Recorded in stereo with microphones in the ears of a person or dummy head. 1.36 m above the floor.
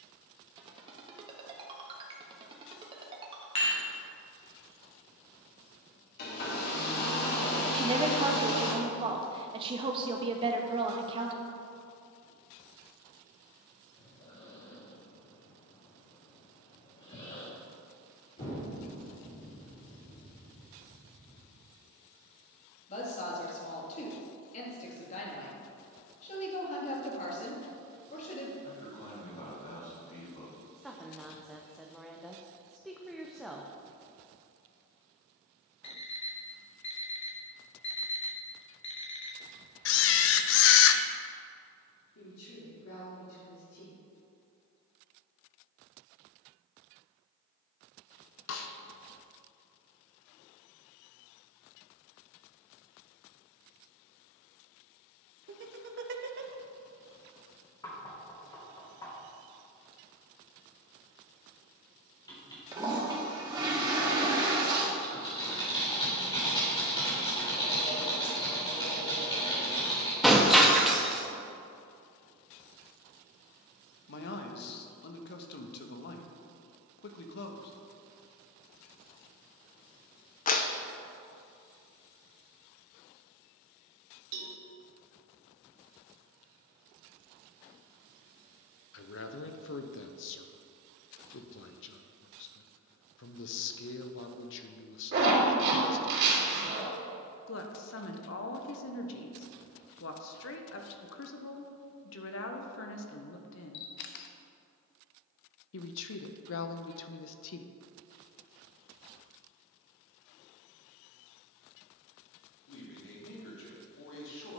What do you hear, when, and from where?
0.6 s a ringtone: 25° right (ahead or behind), 1.3 m
3.5 s dishes clattering: 30° left (ahead or behind), 1.9 m
6.2 s a hair dryer: 60° left (ahead or behind), 1.8 m
7.7 s a woman speaking: 25° right (ahead or behind), 1.1 m
14.0 s breathing: 35° left (ahead or behind), 3 m
18.4 s an explosion: 35° left (ahead or behind), 3 m
22.9 s a woman speaking: 45° left (ahead or behind), 2 m
28.6 s a man speaking: 35° left (ahead or behind), 2.5 m
30.8 s a woman speaking: 5° right (ahead or behind), 0.7 m
35.8 s an alarm clock: 30° left (ahead or behind), 0.7 m
39.9 s a camera shutter: 70° left (ahead or behind), 0.5 m
42.1 s a woman speaking: 85° left, 3 m
48.5 s a snare drum: 70° left (ahead or behind), 0.8 m
55.5 s laughter: 65° right (ahead or behind), 1.1 m
57.8 s knocking: 20° left (ahead or behind), 2 m
62.7 s a toilet flushing: 20° right (ahead or behind), 1.6 m
65.0 s typing on a keyboard: 25° left (ahead or behind), 3 m
70.2 s breaking glass: 5° left (ahead or behind), 1.2 m
74.1 s a man speaking: 60° left (ahead or behind), 1.1 m
80.5 s a clap: 40° left (ahead or behind), 0.6 m
84.3 s a cowbell: 65° right (ahead or behind), 2 m
88.9 s a man speaking: 65° left (ahead or behind), 0.8 m
95.1 s a zipper: 55° right (ahead or behind), 3 m
97.5 s a woman speaking: 65° left (ahead or behind), 1.0 m
103.7 s a camera shutter: 55° left (ahead or behind), 0.6 m
105.7 s a woman speaking: 75° left (ahead or behind), 0.7 m
112.7 s a man speaking: 75° left (ahead or behind), 2.5 m